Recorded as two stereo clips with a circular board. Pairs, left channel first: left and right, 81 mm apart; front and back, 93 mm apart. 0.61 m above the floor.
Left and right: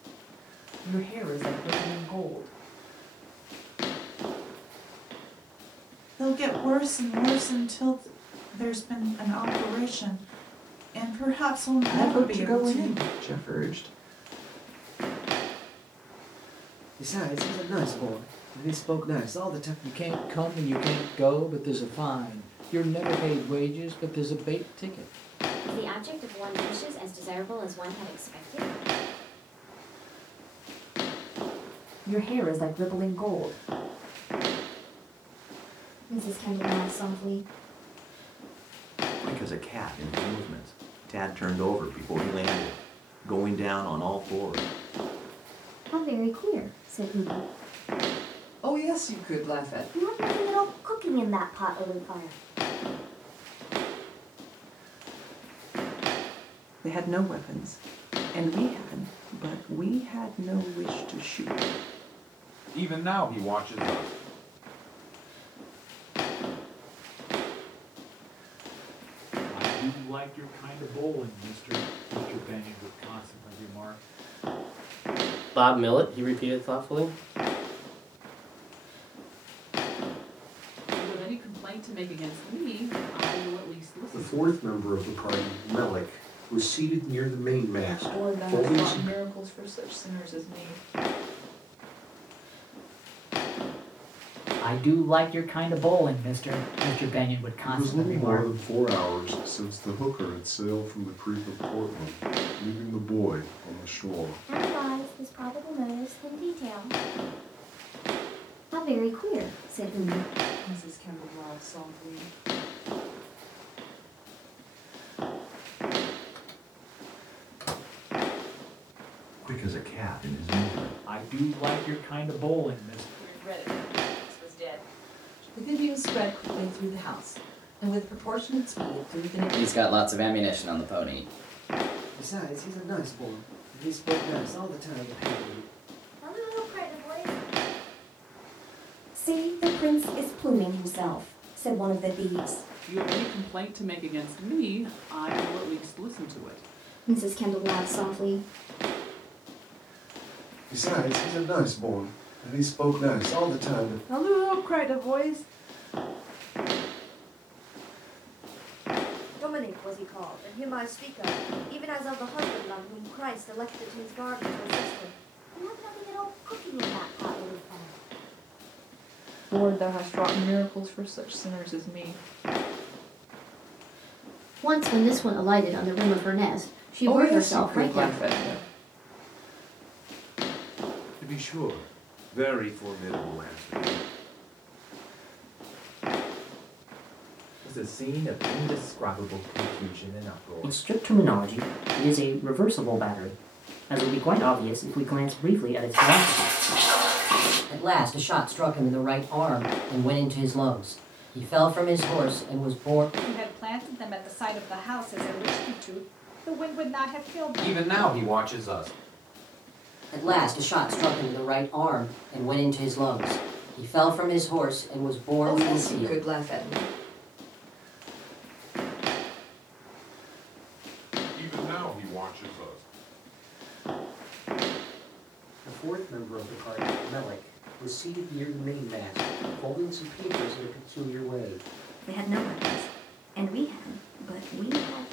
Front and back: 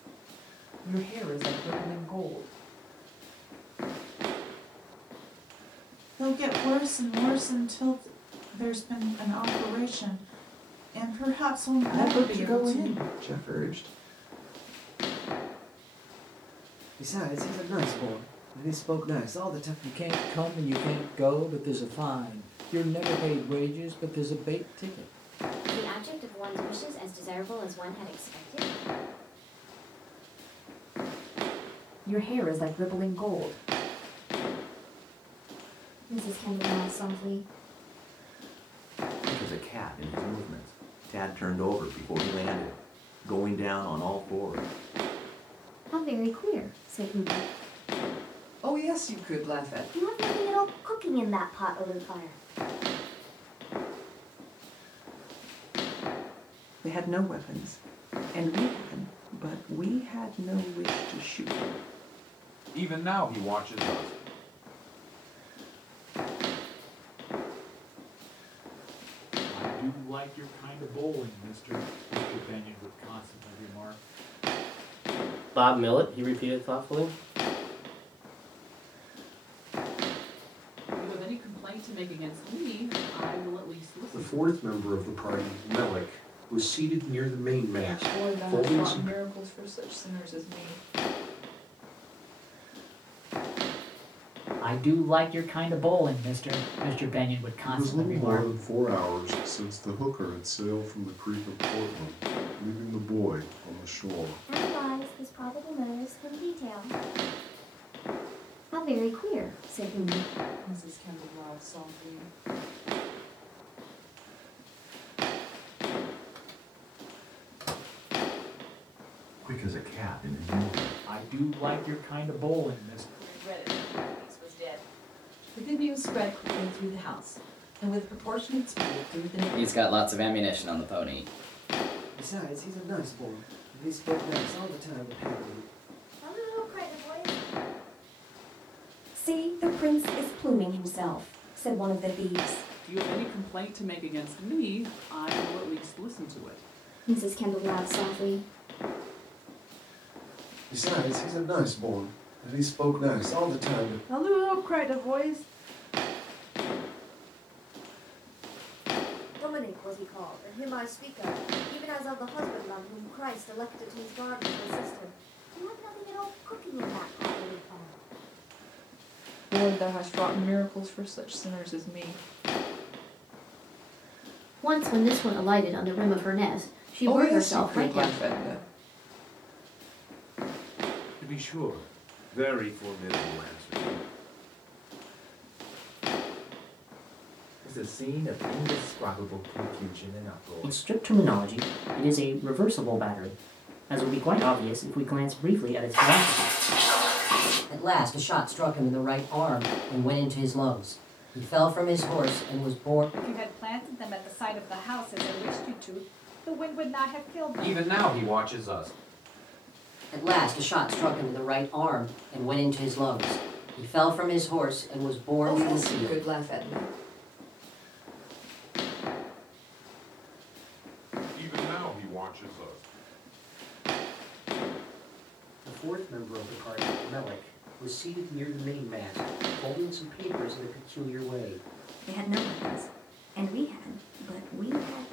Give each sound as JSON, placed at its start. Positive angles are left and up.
{"t": 0.8, "sound": "a woman speaking", "azimuth_deg": 50, "distance_m": 1.0}
{"t": 6.2, "sound": "a woman speaking", "azimuth_deg": 175, "distance_m": 1.1}
{"t": 11.9, "sound": "a woman speaking", "azimuth_deg": 175, "distance_m": 1.7}
{"t": 17.0, "sound": "a man speaking", "azimuth_deg": 170, "distance_m": 0.6}
{"t": 19.8, "sound": "a man speaking", "azimuth_deg": 155, "distance_m": 0.6}
{"t": 25.7, "sound": "a woman speaking", "azimuth_deg": -50, "distance_m": 0.9}
{"t": 32.1, "sound": "a woman speaking", "azimuth_deg": 50, "distance_m": 1.1}
{"t": 36.1, "sound": "a woman speaking", "azimuth_deg": 155, "distance_m": 1.7}
{"t": 39.2, "sound": "a man speaking", "azimuth_deg": -5, "distance_m": 0.6}
{"t": 45.9, "sound": "a woman speaking", "azimuth_deg": -90, "distance_m": 0.7}
{"t": 48.6, "sound": "a woman speaking", "azimuth_deg": 135, "distance_m": 1.1}
{"t": 49.9, "sound": "a woman speaking", "azimuth_deg": -100, "distance_m": 0.9}
{"t": 56.8, "sound": "a woman speaking", "azimuth_deg": -135, "distance_m": 0.6}
{"t": 62.7, "sound": "a man speaking", "azimuth_deg": 50, "distance_m": 1.3}
{"t": 69.5, "sound": "a man speaking", "azimuth_deg": -15, "distance_m": 1.1}
{"t": 75.5, "sound": "a man speaking", "azimuth_deg": -170, "distance_m": 0.7}
{"t": 81.0, "sound": "a woman speaking", "azimuth_deg": -170, "distance_m": 0.8}
{"t": 84.1, "sound": "a man speaking", "azimuth_deg": 125, "distance_m": 1.4}
{"t": 88.1, "sound": "a woman speaking", "azimuth_deg": -135, "distance_m": 1.1}
{"t": 94.6, "sound": "a man speaking", "azimuth_deg": 135, "distance_m": 0.8}
{"t": 97.7, "sound": "a man speaking", "azimuth_deg": 150, "distance_m": 0.8}
{"t": 104.5, "sound": "a woman speaking", "azimuth_deg": -20, "distance_m": 0.9}
{"t": 108.7, "sound": "a woman speaking", "azimuth_deg": -100, "distance_m": 0.9}
{"t": 110.6, "sound": "a woman speaking", "azimuth_deg": 160, "distance_m": 1.9}
{"t": 116.3, "sound": "a microwave", "azimuth_deg": 135, "distance_m": 0.6}
{"t": 119.4, "sound": "a man speaking", "azimuth_deg": 135, "distance_m": 1.8}
{"t": 121.1, "sound": "a man speaking", "azimuth_deg": 160, "distance_m": 0.8}
{"t": 123.2, "sound": "a woman speaking", "azimuth_deg": -150, "distance_m": 1.8}
{"t": 125.6, "sound": "a woman speaking", "azimuth_deg": 70, "distance_m": 1.5}
{"t": 129.6, "sound": "a man speaking", "azimuth_deg": -120, "distance_m": 0.7}
{"t": 132.2, "sound": "a man speaking", "azimuth_deg": 160, "distance_m": 2.0}
{"t": 136.2, "sound": "a woman speaking", "azimuth_deg": -145, "distance_m": 2.0}
{"t": 139.2, "sound": "a woman speaking", "azimuth_deg": -105, "distance_m": 1.3}
{"t": 142.8, "sound": "a woman speaking", "azimuth_deg": -40, "distance_m": 0.6}
{"t": 147.1, "sound": "a woman speaking", "azimuth_deg": 10, "distance_m": 0.7}
{"t": 150.7, "sound": "a man speaking", "azimuth_deg": 165, "distance_m": 1.8}
{"t": 154.1, "sound": "a woman speaking", "azimuth_deg": 120, "distance_m": 0.5}
{"t": 159.4, "sound": "a woman speaking", "azimuth_deg": 20, "distance_m": 0.7}
{"t": 165.6, "sound": "a woman speaking", "azimuth_deg": 35, "distance_m": 0.7}
{"t": 169.5, "sound": "a woman speaking", "azimuth_deg": -100, "distance_m": 0.6}
{"t": 174.6, "sound": "a woman speaking", "azimuth_deg": -115, "distance_m": 0.8}
{"t": 177.1, "sound": "a woman speaking", "azimuth_deg": -105, "distance_m": 0.6}
{"t": 181.2, "sound": "a man speaking", "azimuth_deg": 45, "distance_m": 0.7}
{"t": 187.6, "sound": "a man speaking", "azimuth_deg": 165, "distance_m": 1.6}
{"t": 190.6, "sound": "a man speaking", "azimuth_deg": 135, "distance_m": 0.8}
{"t": 195.9, "sound": "dripping", "azimuth_deg": -50, "distance_m": 1.0}
{"t": 197.7, "sound": "a man speaking", "azimuth_deg": -30, "distance_m": 0.9}
{"t": 203.1, "sound": "a woman speaking", "azimuth_deg": -35, "distance_m": 0.7}
{"t": 207.6, "sound": "a man speaking", "azimuth_deg": 180, "distance_m": 1.6}
{"t": 210.1, "sound": "a man speaking", "azimuth_deg": 75, "distance_m": 1.1}
{"t": 215.4, "sound": "a woman speaking", "azimuth_deg": -165, "distance_m": 1.8}
{"t": 221.3, "sound": "a man speaking", "azimuth_deg": -140, "distance_m": 1.1}
{"t": 225.7, "sound": "a man speaking", "azimuth_deg": 120, "distance_m": 1.6}
{"t": 232.1, "sound": "a woman speaking", "azimuth_deg": 150, "distance_m": 0.8}